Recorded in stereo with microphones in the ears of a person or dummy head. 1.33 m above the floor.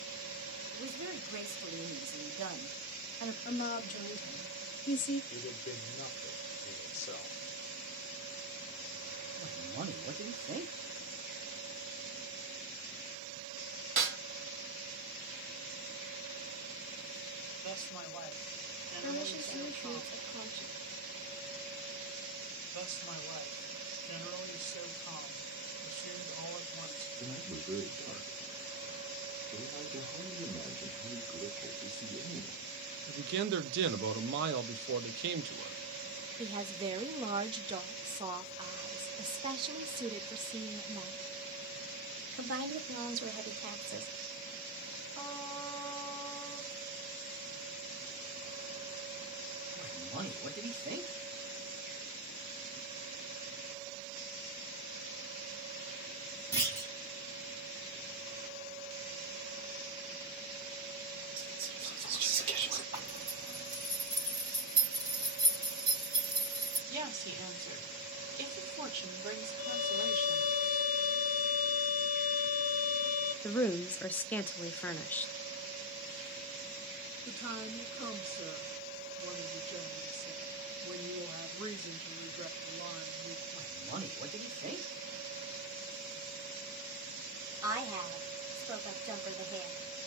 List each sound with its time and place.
0.7 s a woman speaking: 75° right (ahead or behind), 1.3 m
3.5 s a woman speaking: 35° left (ahead or behind), 0.7 m
5.3 s a man speaking: 40° left (ahead or behind), 1.0 m
9.4 s a man speaking: 40° right (ahead or behind), 0.6 m
14.0 s a snare drum: 45° right (ahead or behind), 2 m
17.6 s a man speaking: 45° right (ahead or behind), 3 m
19.0 s a woman speaking: 45° right (ahead or behind), 1.5 m
22.7 s a man speaking: 80° right, 2.5 m
27.2 s a man speaking: 25° right (ahead or behind), 1.7 m
33.1 s a man speaking: 55° right (ahead or behind), 0.6 m
36.4 s a woman speaking: 25° right (ahead or behind), 0.8 m
42.3 s a woman speaking: 50° right (ahead or behind), 1.1 m
45.1 s a trumpet: 25° right (ahead or behind), 3 m
49.7 s a man speaking: 50° right (ahead or behind), 2.5 m
56.5 s a clunk: 15° right (ahead or behind), 1.4 m
61.4 s whispering: 55° right (ahead or behind), 2.5 m
62.9 s a zipper: 40° right (ahead or behind), 3.5 m
66.9 s a woman speaking: 50° right (ahead or behind), 3 m
69.6 s a violin: 80° left, 0.8 m
73.4 s a woman speaking: 5° left (ahead or behind), 0.6 m
77.2 s a woman speaking: 35° right (ahead or behind), 2.5 m
83.5 s a man speaking: 40° right (ahead or behind), 1.4 m
87.6 s a woman speaking: 15° right (ahead or behind), 1.9 m